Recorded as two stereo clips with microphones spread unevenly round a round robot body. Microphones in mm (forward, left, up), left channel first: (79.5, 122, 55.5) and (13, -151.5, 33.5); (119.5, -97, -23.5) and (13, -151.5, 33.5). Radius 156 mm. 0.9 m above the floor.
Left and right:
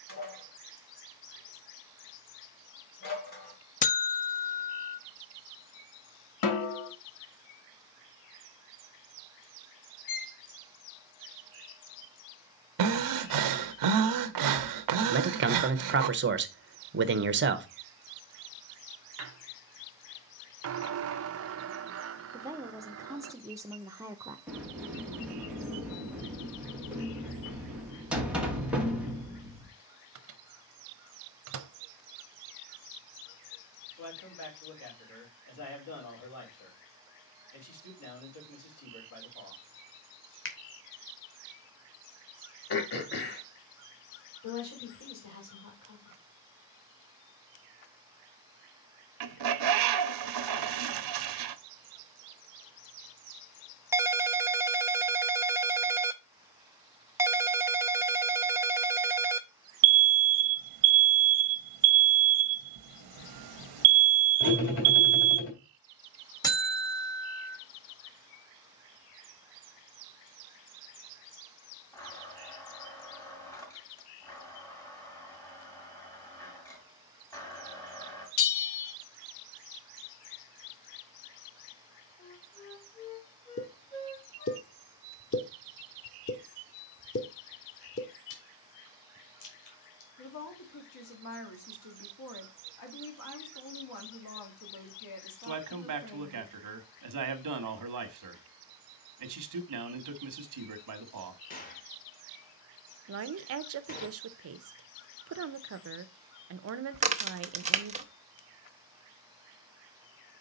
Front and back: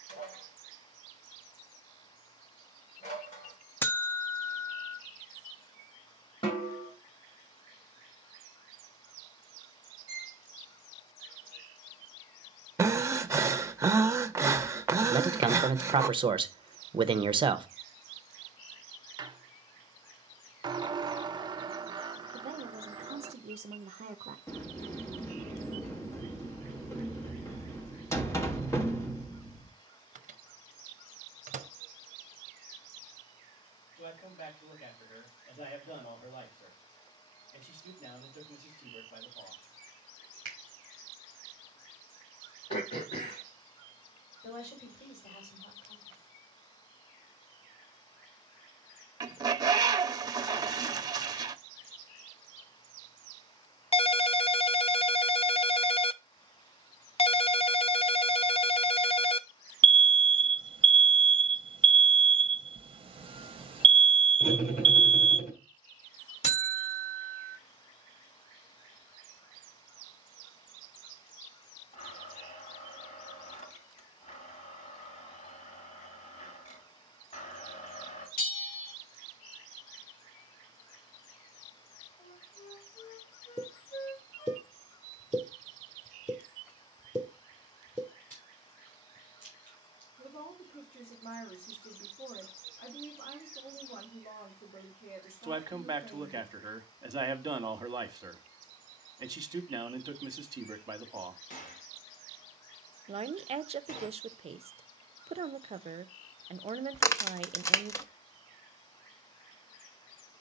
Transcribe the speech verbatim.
Let it come from its proper source, within yourself. The veil was in constant use among the higher class. So I've come back to look after her, as I have done all her life, sir. And she stooped down and took Missus T-Bird by the paw. Though I should be pleased to have some hot coffee. Of all the Poofter's admirers who stood before it, I believe I was the only one who longed for Boadicea to stop. So I've come back to look after her, as I have done all her life, sir. And she stooped down and took Missus T-Bird by the paw. Line the edge of the dish with paste, put on the cover, and ornament the pie in any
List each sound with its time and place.
0.1 s dishes clattering: 20° left, 2 m
3.8 s a buzzer: 20° left, 0.6 m
6.4 s a snare drum: 95° left, 1.1 m
10.1 s a violin: 130° left, 0.6 m
12.8 s breathing: 90° right, 0.7 m
15.1 s a man speaking: 85° right, 0.8 m
19.2 s a squeak: 80° right, 0.5 m
22.3 s a woman speaking: 155° right, 0.5 m
24.5 s a sliding door: 20° right, 1.4 m
30.1 s a microwave: 120° right, 0.7 m
34.0 s a man speaking: 65° left, 4.5 m
40.5 s a finger snap: 130° left, 0.8 m
42.7 s throat clearing: 100° left, 0.8 m
44.4 s a woman speaking: 50° left, 4 m
49.2 s a bird: 120° right, 0.5 m
53.9 s a ringtone: 20° right, 0.5 m
59.8 s an alarm: 105° right, 0.7 m
64.4 s cutlery clinking: 85° left, 2 m
66.4 s a buzzer: straight ahead, 1.9 m
71.9 s a blender: straight ahead, 2.5 m
78.4 s a bell: 40° left, 0.7 m
82.2 s a flute: 10° left, 2.0 m
83.6 s a pop: 125° left, 0.7 m
88.3 s chewing: 95° left, 2 m
90.2 s a woman speaking: 65° left, 2 m
95.4 s a man speaking: 90° right, 1.1 m
101.5 s a gunshot: 15° left, 1.4 m
103.1 s a woman speaking: 95° right, 0.6 m
106.9 s a crack: 35° right, 0.8 m